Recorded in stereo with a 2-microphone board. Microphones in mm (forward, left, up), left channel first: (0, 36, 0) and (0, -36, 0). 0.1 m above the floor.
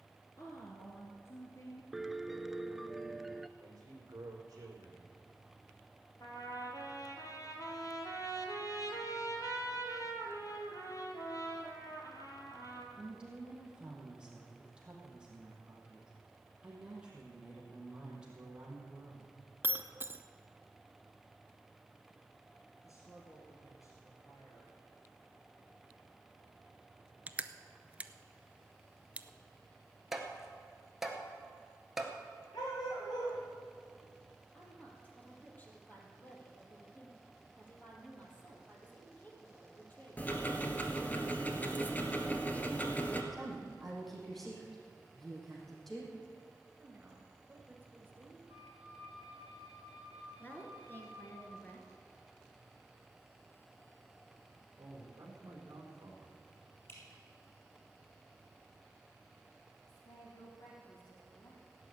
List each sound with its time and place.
0.4 s a woman speaking: 40° left (ahead or behind), 1.6 m
1.9 s a piano: centre (ahead or behind), 0.5 m
3.6 s a man speaking: 45° right (ahead or behind), 5 m
6.2 s a trumpet: 50° left (ahead or behind), 1.7 m
13.0 s a woman speaking: 15° right (ahead or behind), 4.5 m
19.6 s breaking glass: 25° right (ahead or behind), 0.7 m
22.8 s a woman speaking: 45° left (ahead or behind), 2 m
27.3 s crushing: 20° right (ahead or behind), 0.6 m
30.1 s tapping: 5° right (ahead or behind), 1.4 m
32.5 s a dog barking: 85° left, 5.5 m
34.5 s a woman speaking: 20° left (ahead or behind), 3 m
40.2 s ticking: 20° left (ahead or behind), 1.3 m
43.3 s a woman speaking: centre (ahead or behind), 4.5 m
46.8 s a woman speaking: 20° right (ahead or behind), 1.8 m
48.5 s a flute: 30° right (ahead or behind), 5.5 m
50.4 s a woman speaking: 25° left (ahead or behind), 1.8 m
54.8 s a man speaking: 45° right (ahead or behind), 5 m
56.9 s dripping: 35° left (ahead or behind), 3 m
59.9 s a woman speaking: 75° left (ahead or behind), 5.5 m